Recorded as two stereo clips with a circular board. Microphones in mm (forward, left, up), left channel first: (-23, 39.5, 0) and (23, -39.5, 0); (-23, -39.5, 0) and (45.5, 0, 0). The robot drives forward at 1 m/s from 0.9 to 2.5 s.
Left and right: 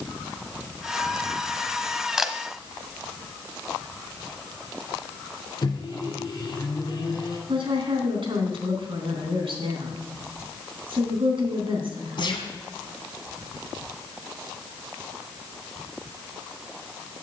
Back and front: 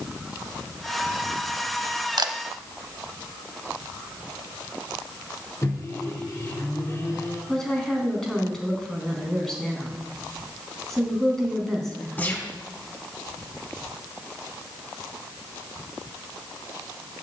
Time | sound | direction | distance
2.2 | a camera shutter | 25° left | 0.8 m
5.6 | a microwave | 165° left | 3 m
7.5 | a woman speaking | 65° right | 3 m
12.2 | a gunshot | 145° left | 2.5 m